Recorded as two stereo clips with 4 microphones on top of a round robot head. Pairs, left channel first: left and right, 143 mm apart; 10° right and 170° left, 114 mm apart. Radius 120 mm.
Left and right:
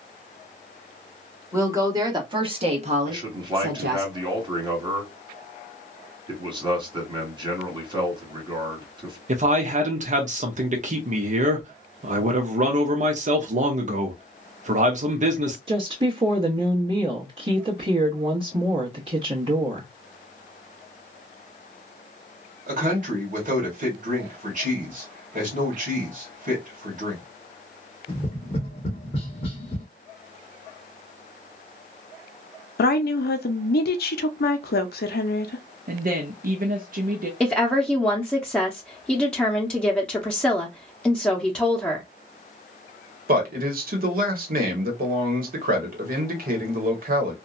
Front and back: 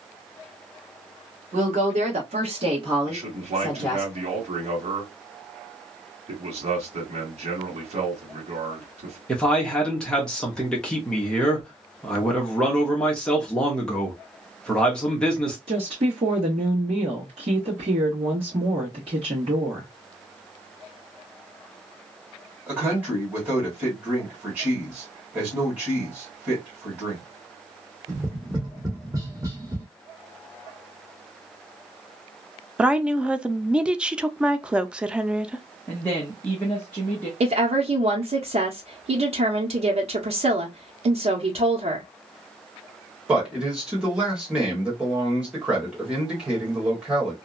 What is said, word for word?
We'll go there the first day, Polly. I shouldn't like to have the altering of her. It was thus that men generally felt in regard to... If I hadn't had something to keep me here, I would have run over myself long ago, for I've some business. Just before the noon meal, Keith appeared once more at the kitchen door. A country without a fit drink for cheese has no cheese fit for drink. But I knew her the minute she took my cloak, said Henrietta. And then, even as Jimmy did... If ever he won success, he determined to give it to Priscilla, and so he told her. But it is to the last name that belongs the credit of indicating the locality.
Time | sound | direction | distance
1.5 | a woman speaking | 160° right | 1.6 m
3.0 | a man speaking | 150° right | 1.6 m
9.3 | a man speaking | 90° right | 0.7 m
15.7 | a woman speaking | 140° right | 1.1 m
22.7 | a man speaking | 115° right | 1.5 m
28.1 | tapping | 120° left | 1.1 m
32.8 | a woman speaking | 90° left | 0.5 m
35.9 | a woman speaking | 85° right | 0.5 m
37.4 | a woman speaking | 175° left | 0.7 m
43.3 | a man speaking | 105° right | 1.2 m